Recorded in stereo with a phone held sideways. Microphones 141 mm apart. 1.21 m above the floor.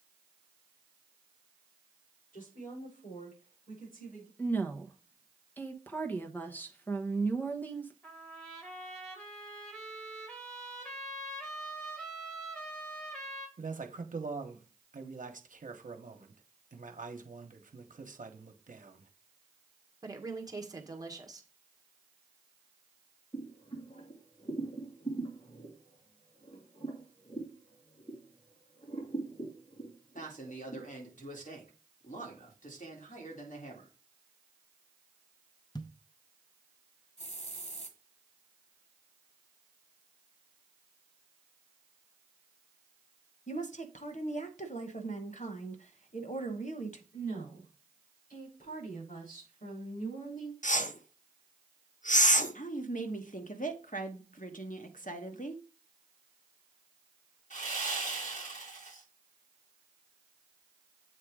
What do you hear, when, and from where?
2.3 s a woman speaking: 70° left (ahead or behind), 4 m; by 4.3 s 80° left, 6 m
4.4 s a woman speaking: 15° left (ahead or behind), 1.0 m
8.0 s a trumpet: 5° left (ahead or behind), 2.5 m
13.6 s a man speaking: 70° right (ahead or behind), 1.0 m
20.0 s a woman speaking: 25° right (ahead or behind), 1.4 m
23.3 s boiling: 45° left (ahead or behind), 2.5 m
30.1 s a man speaking: 65° left (ahead or behind), 2.5 m
35.8 s a thud: 30° left (ahead or behind), 0.5 m
37.2 s a hiss: 50° left (ahead or behind), 1.0 m
43.5 s a woman speaking: 60° left (ahead or behind), 1.0 m
47.1 s a woman speaking: 75° left (ahead or behind), 5.5 m
50.6 s a whoosh: 65° left (ahead or behind), 0.5 m
52.5 s a woman speaking: 70° left (ahead or behind), 1.0 m
57.5 s sawing: 65° left (ahead or behind), 3 m